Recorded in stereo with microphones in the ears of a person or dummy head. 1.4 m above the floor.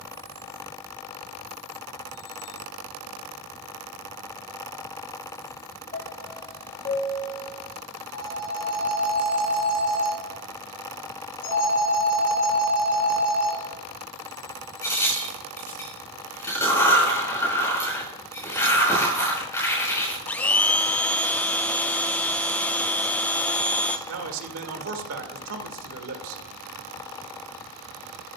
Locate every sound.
5.9 s a chime: 40° left (ahead or behind), 2.5 m
8.1 s a phone ringing: 60° left (ahead or behind), 7.5 m
14.8 s a crack: 15° left (ahead or behind), 5.5 m
20.3 s a blender: 10° left (ahead or behind), 0.5 m
24.1 s a man speaking: 75° right (ahead or behind), 2.5 m